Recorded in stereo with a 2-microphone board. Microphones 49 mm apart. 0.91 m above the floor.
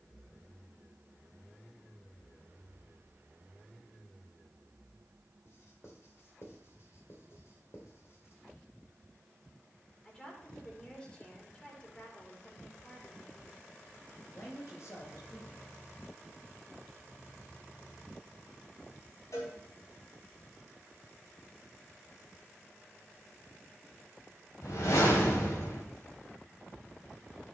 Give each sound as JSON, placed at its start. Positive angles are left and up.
{"t": 5.5, "sound": "writing", "side_deg": 65, "distance_m": 1.8}
{"t": 10.1, "sound": "a woman speaking", "side_deg": 20, "distance_m": 3.0}
{"t": 14.3, "sound": "a man speaking", "side_deg": 75, "distance_m": 5.5}
{"t": 19.3, "sound": "a cowbell", "side_deg": 80, "distance_m": 4.5}
{"t": 24.6, "sound": "a whoosh", "side_deg": 85, "distance_m": 2.5}